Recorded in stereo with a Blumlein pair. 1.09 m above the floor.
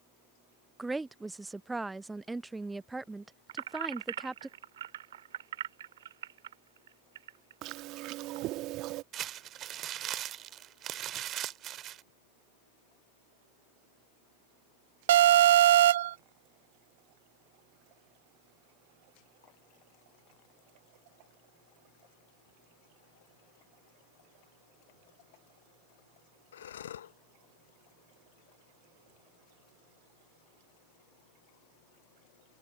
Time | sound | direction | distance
0.8 | a woman speaking | 10° right | ?
3.5 | keys jangling | 60° right | ?
7.6 | chewing | 40° right | ?
9.1 | crumpling | 30° right | ?
15.1 | an alarm | 60° right | ?
26.5 | breathing | 60° left | ?